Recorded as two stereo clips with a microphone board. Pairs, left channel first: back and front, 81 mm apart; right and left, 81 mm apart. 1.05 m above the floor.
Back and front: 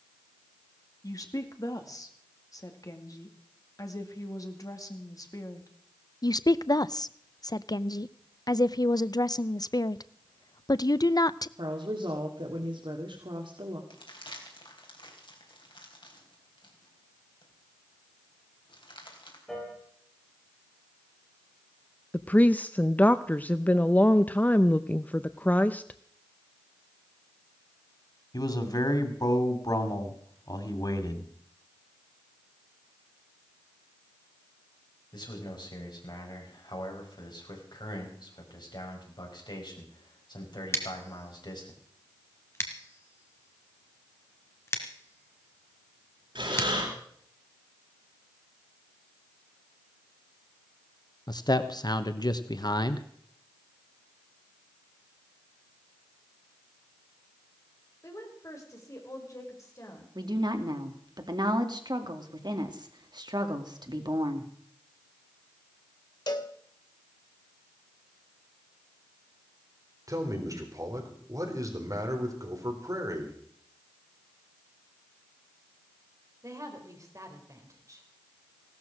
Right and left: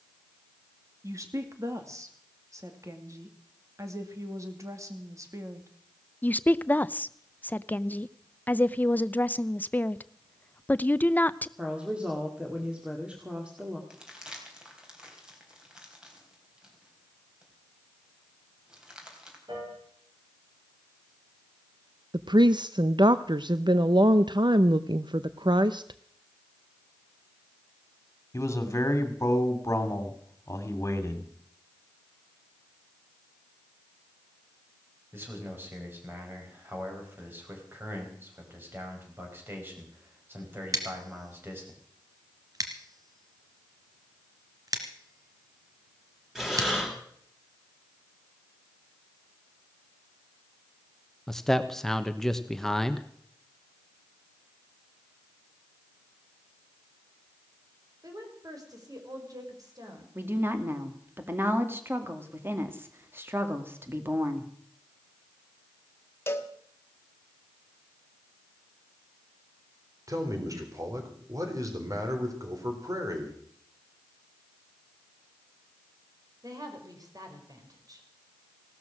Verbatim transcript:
"You speak thus," said Genji, as if he was addressing the spirit. "You speak thus," said Genji, as if he was addressing the spirit, "but you do not—" Charles resolved that when his brothers crossed the line, "The priests and doctors have been a long time looking for the Christ." He was a very Beau Brummel while he waited. This was no serious matter, however, for the swift current swept us down to Buck Station, some thirty-five miles distant. A step sounded just behind. We went first to see old Jacob Stone. We do not know, but the knowledge struggles within us, struggles to be born. Tell me, Mister Pollock, what is the matter with Gopher Prairie? They have at least that advantage.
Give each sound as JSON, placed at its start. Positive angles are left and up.
{"t": 1.0, "sound": "a woman speaking", "azimuth_deg": 135, "distance_m": 2.5}
{"t": 6.2, "sound": "a woman speaking", "azimuth_deg": -155, "distance_m": 0.6}
{"t": 11.6, "sound": "a woman speaking", "azimuth_deg": 10, "distance_m": 2.0}
{"t": 13.9, "sound": "crumpling", "azimuth_deg": 170, "distance_m": 4.0}
{"t": 19.5, "sound": "a piano", "azimuth_deg": 95, "distance_m": 7.0}
{"t": 22.1, "sound": "a woman speaking", "azimuth_deg": 110, "distance_m": 0.5}
{"t": 28.3, "sound": "a man speaking", "azimuth_deg": -145, "distance_m": 2.5}
{"t": 35.1, "sound": "a man speaking", "azimuth_deg": 150, "distance_m": 5.0}
{"t": 40.7, "sound": "scissors", "azimuth_deg": 125, "distance_m": 2.0}
{"t": 46.4, "sound": "breathing", "azimuth_deg": 5, "distance_m": 5.0}
{"t": 51.3, "sound": "a man speaking", "azimuth_deg": -175, "distance_m": 1.2}
{"t": 58.0, "sound": "a woman speaking", "azimuth_deg": 130, "distance_m": 4.5}
{"t": 60.1, "sound": "a woman speaking", "azimuth_deg": 30, "distance_m": 2.0}
{"t": 66.3, "sound": "a cowbell", "azimuth_deg": -150, "distance_m": 1.4}
{"t": 70.1, "sound": "a man speaking", "azimuth_deg": 45, "distance_m": 4.0}
{"t": 76.4, "sound": "a woman speaking", "azimuth_deg": 50, "distance_m": 4.0}